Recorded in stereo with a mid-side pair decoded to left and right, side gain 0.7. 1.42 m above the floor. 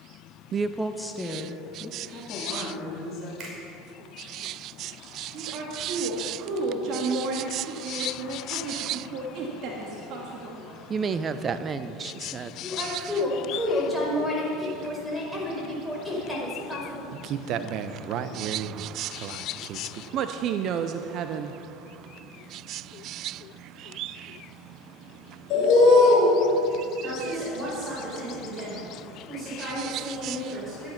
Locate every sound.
0.5 s a woman speaking: 40° right, 0.5 m; by 3.3 s 25° left, 4 m
3.4 s a finger snap: 45° right, 5.5 m
5.3 s a woman speaking: 55° right, 2.5 m
10.9 s a woman speaking: 30° right, 0.7 m
12.6 s a woman speaking: 5° right, 5 m
17.1 s a man speaking: 55° right, 0.9 m
20.1 s a woman speaking: 50° right, 0.6 m
25.5 s a bird: 55° left, 5 m
27.0 s a woman speaking: 25° right, 5.5 m